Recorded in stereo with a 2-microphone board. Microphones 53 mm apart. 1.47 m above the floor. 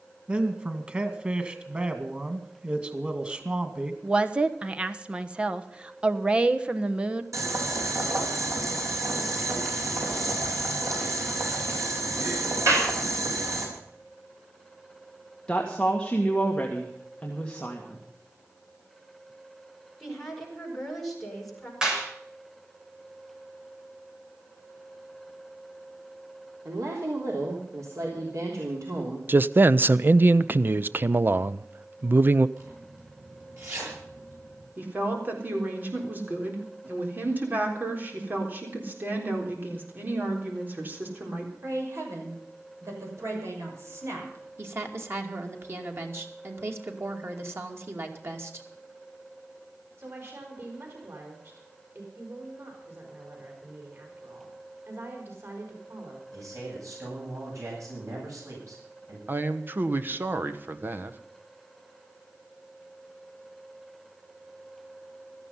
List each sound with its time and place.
0.3 s a man speaking: 25° right (ahead or behind), 2 m
4.0 s a woman speaking: 20° right (ahead or behind), 1.1 m
7.3 s boiling: 75° right (ahead or behind), 5.5 m
12.7 s a clap: 70° right (ahead or behind), 6 m
15.5 s a woman speaking: 20° left (ahead or behind), 1.8 m
20.0 s a woman speaking: centre (ahead or behind), 7 m
21.8 s a clap: 15° right (ahead or behind), 6 m
26.6 s a woman speaking: 80° right, 3.5 m
29.3 s a man speaking: 40° right (ahead or behind), 0.6 m
32.6 s a zipper: 60° right (ahead or behind), 8.5 m
34.8 s a woman speaking: 35° right (ahead or behind), 4 m
41.6 s a woman speaking: 60° right (ahead or behind), 6.5 m
44.6 s a woman speaking: 45° right (ahead or behind), 2.5 m
50.0 s a woman speaking: 50° right (ahead or behind), 4.5 m
56.3 s a man speaking: 75° right (ahead or behind), 9.5 m
59.3 s a man speaking: 40° right (ahead or behind), 1.3 m